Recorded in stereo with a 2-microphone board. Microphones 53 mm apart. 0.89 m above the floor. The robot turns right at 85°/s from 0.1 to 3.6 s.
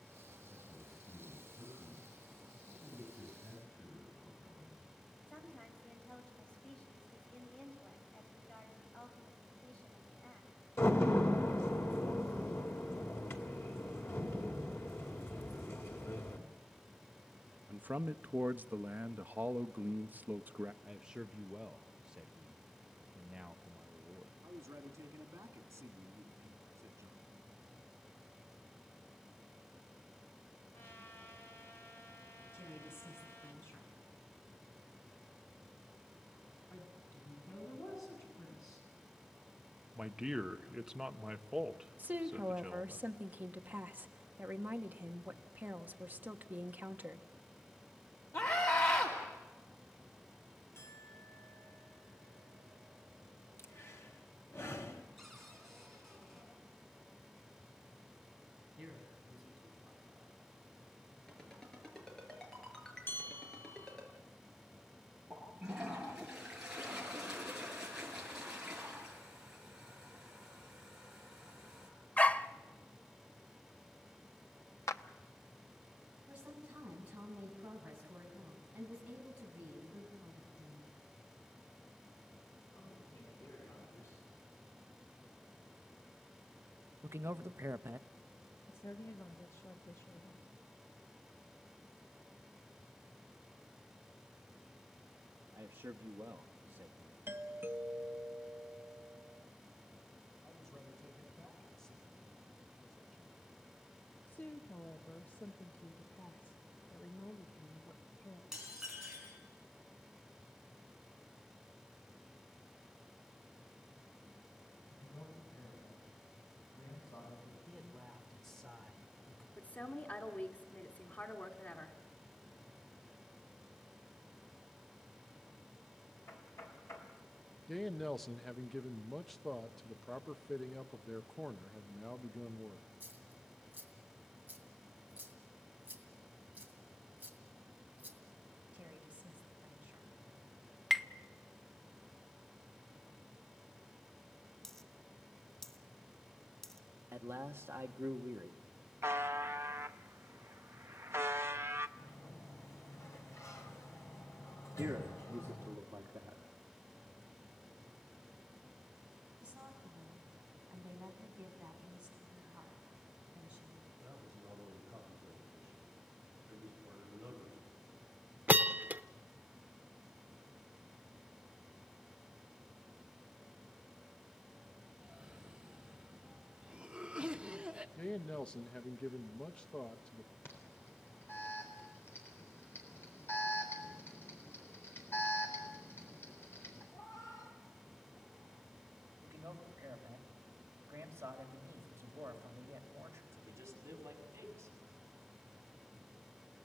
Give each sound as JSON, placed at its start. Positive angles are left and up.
{"t": 0.5, "sound": "a man speaking", "azimuth_deg": 155, "distance_m": 8.0}
{"t": 5.3, "sound": "a woman speaking", "side_deg": 20, "distance_m": 4.5}
{"t": 10.8, "sound": "a door slam", "side_deg": 55, "distance_m": 2.5}
{"t": 17.7, "sound": "a man speaking", "side_deg": -35, "distance_m": 0.6}
{"t": 20.8, "sound": "a man speaking", "side_deg": -15, "distance_m": 0.6}
{"t": 24.4, "sound": "a man speaking", "side_deg": -70, "distance_m": 2.0}
{"t": 30.7, "sound": "a trumpet", "side_deg": 45, "distance_m": 3.0}
{"t": 32.5, "sound": "a woman speaking", "side_deg": 50, "distance_m": 7.5}
{"t": 36.7, "sound": "a woman speaking", "side_deg": 75, "distance_m": 8.0}
{"t": 40.0, "sound": "a man speaking", "side_deg": -10, "distance_m": 0.9}
{"t": 42.0, "sound": "a woman speaking", "side_deg": -30, "distance_m": 1.3}
{"t": 48.3, "sound": "a scream", "side_deg": 65, "distance_m": 2.5}
{"t": 50.8, "sound": "a clink", "side_deg": 55, "distance_m": 4.5}
{"t": 53.6, "sound": "breathing", "side_deg": 60, "distance_m": 1.5}
{"t": 55.2, "sound": "a cupboard door", "side_deg": 5, "distance_m": 6.0}
{"t": 58.8, "sound": "a man speaking", "side_deg": -5, "distance_m": 6.0}
{"t": 61.3, "sound": "a ringtone", "side_deg": 10, "distance_m": 5.5}
{"t": 63.1, "sound": "a bell", "side_deg": 45, "distance_m": 4.0}
{"t": 65.3, "sound": "a toilet flushing", "side_deg": -10, "distance_m": 8.5}
{"t": 72.2, "sound": "a dog barking", "side_deg": 30, "distance_m": 0.8}
{"t": 74.9, "sound": "a clap", "side_deg": 70, "distance_m": 0.8}
{"t": 76.3, "sound": "a woman speaking", "side_deg": -25, "distance_m": 5.5}
{"t": 82.7, "sound": "a man speaking", "side_deg": 70, "distance_m": 8.0}
{"t": 87.0, "sound": "a man speaking", "side_deg": -50, "distance_m": 0.6}
{"t": 88.7, "sound": "a woman speaking", "side_deg": 60, "distance_m": 1.2}
{"t": 95.5, "sound": "a man speaking", "side_deg": -60, "distance_m": 0.7}
{"t": 97.3, "sound": "a doorbell", "side_deg": -40, "distance_m": 1.1}
{"t": 100.4, "sound": "a man speaking", "side_deg": 10, "distance_m": 4.5}
{"t": 104.3, "sound": "a woman speaking", "side_deg": 35, "distance_m": 0.9}
{"t": 108.5, "sound": "dishes clattering", "side_deg": -10, "distance_m": 6.5}
{"t": 114.9, "sound": "a man speaking", "side_deg": 85, "distance_m": 5.0}
{"t": 117.7, "sound": "a man speaking", "side_deg": 5, "distance_m": 2.0}
{"t": 119.6, "sound": "a woman speaking", "side_deg": 30, "distance_m": 2.0}
{"t": 126.3, "sound": "knocking", "side_deg": 70, "distance_m": 4.0}
{"t": 127.7, "sound": "a man speaking", "side_deg": 5, "distance_m": 0.7}
{"t": 133.0, "sound": "a dropped coin", "side_deg": -30, "distance_m": 2.5}
{"t": 138.7, "sound": "a woman speaking", "side_deg": -30, "distance_m": 3.5}
{"t": 140.9, "sound": "tapping", "side_deg": 0, "distance_m": 0.7}
{"t": 144.6, "sound": "a dropped coin", "side_deg": 10, "distance_m": 1.6}
{"t": 147.1, "sound": "a man speaking", "side_deg": -50, "distance_m": 1.0}
{"t": 149.0, "sound": "a buzzer", "side_deg": -55, "distance_m": 0.7}
{"t": 152.0, "sound": "a sliding door", "side_deg": 70, "distance_m": 3.5}
{"t": 154.8, "sound": "a man speaking", "side_deg": -60, "distance_m": 1.9}
{"t": 159.4, "sound": "a woman speaking", "side_deg": -25, "distance_m": 5.5}
{"t": 163.9, "sound": "a man speaking", "side_deg": -10, "distance_m": 5.5}
{"t": 168.5, "sound": "a bell", "side_deg": -35, "distance_m": 0.6}
{"t": 175.0, "sound": "a cough", "side_deg": -20, "distance_m": 1.0}
{"t": 178.0, "sound": "a man speaking", "side_deg": 20, "distance_m": 0.9}
{"t": 180.4, "sound": "an alarm", "side_deg": 45, "distance_m": 4.0}
{"t": 186.9, "sound": "a cat meowing", "side_deg": 75, "distance_m": 3.5}
{"t": 189.2, "sound": "a man speaking", "side_deg": -50, "distance_m": 3.5}
{"t": 193.3, "sound": "a man speaking", "side_deg": -50, "distance_m": 6.0}